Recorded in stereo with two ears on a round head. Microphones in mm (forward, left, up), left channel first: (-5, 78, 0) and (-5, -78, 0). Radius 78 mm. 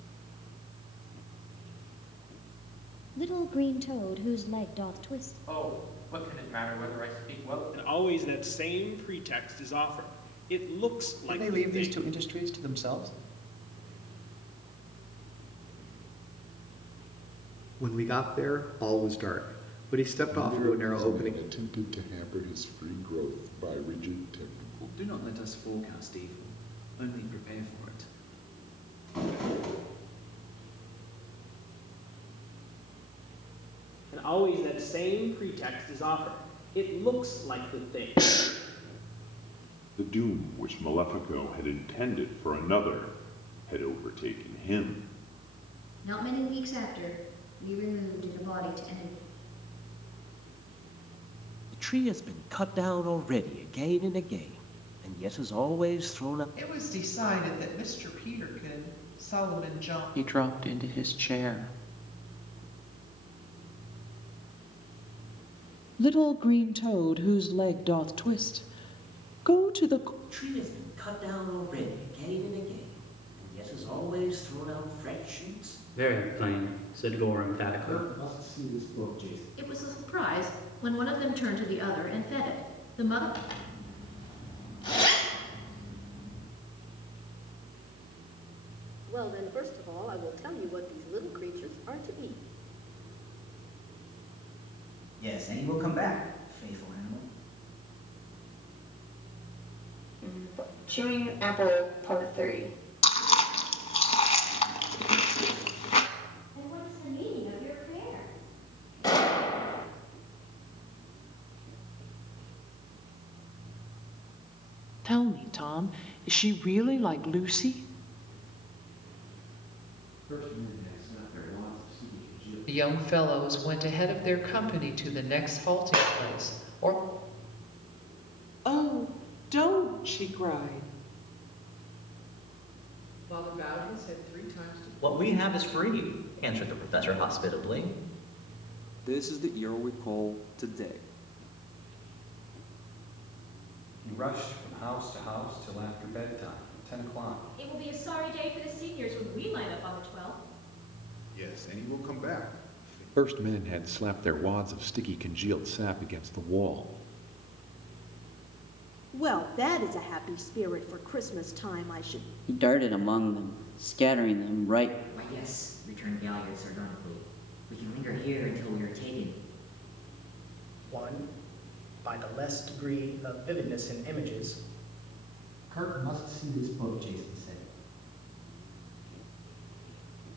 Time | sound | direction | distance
3.2 | a woman speaking | 35° left (ahead or behind) | 0.9 m
5.5 | a man speaking | 10° left (ahead or behind) | 5.5 m
7.7 | a man speaking | 45° left (ahead or behind) | 1.6 m
11.3 | a man speaking | 35° right (ahead or behind) | 1.5 m
17.8 | a man speaking | 10° left (ahead or behind) | 1.7 m
20.3 | a man speaking | 30° right (ahead or behind) | 1.5 m
25.0 | a man speaking | 55° left (ahead or behind) | 1.8 m
29.1 | crumpling | 5° left (ahead or behind) | 6.5 m
34.1 | a man speaking | 20° left (ahead or behind) | 1.7 m
38.2 | breathing | 20° left (ahead or behind) | 1.0 m
40.0 | a man speaking | 40° left (ahead or behind) | 1.0 m
46.0 | a woman speaking | 85° left | 7.5 m
51.7 | a man speaking | centre (ahead or behind) | 0.6 m
56.6 | a woman speaking | 45° left (ahead or behind) | 4.5 m
60.1 | a woman speaking | 10° left (ahead or behind) | 1.1 m
66.0 | a woman speaking | 30° left (ahead or behind) | 0.7 m
70.2 | a man speaking | 5° right (ahead or behind) | 8 m
76.0 | a man speaking | 50° left (ahead or behind) | 2.5 m
77.8 | a man speaking | 40° left (ahead or behind) | 7.5 m
79.6 | a woman speaking | 85° left | 6.5 m
83.3 | a zipper | 25° left (ahead or behind) | 4.5 m
89.1 | a woman speaking | 15° right (ahead or behind) | 2 m
95.2 | a man speaking | 15° left (ahead or behind) | 4.5 m
100.2 | chewing | 10° left (ahead or behind) | 1.0 m
103.0 | chewing | 35° left (ahead or behind) | 0.9 m
106.5 | a woman speaking | 30° left (ahead or behind) | 6 m
109.0 | a gunshot | 25° left (ahead or behind) | 1.7 m
115.0 | a woman speaking | 5° left (ahead or behind) | 0.7 m
120.3 | a man speaking | 75° left (ahead or behind) | 5.5 m
122.7 | a woman speaking | 45° left (ahead or behind) | 2.5 m
125.9 | breaking glass | 30° right (ahead or behind) | 9.5 m
128.7 | a woman speaking | 40° left (ahead or behind) | 1.8 m
133.3 | a woman speaking | 50° left (ahead or behind) | 2.5 m
135.0 | a man speaking | 65° left (ahead or behind) | 3 m
139.1 | a man speaking | 20° left (ahead or behind) | 0.9 m
144.1 | a man speaking | 10° left (ahead or behind) | 3 m
147.6 | a woman speaking | 10° left (ahead or behind) | 10 m
151.3 | a man speaking | 60° left (ahead or behind) | 2 m
153.2 | a man speaking | 40° right (ahead or behind) | 0.8 m
159.1 | a woman speaking | 15° left (ahead or behind) | 1.0 m
162.5 | a man speaking | 30° left (ahead or behind) | 0.8 m
165.1 | a man speaking | 70° left (ahead or behind) | 8 m
170.9 | a man speaking | 15° right (ahead or behind) | 3.5 m
175.7 | a man speaking | 30° right (ahead or behind) | 5 m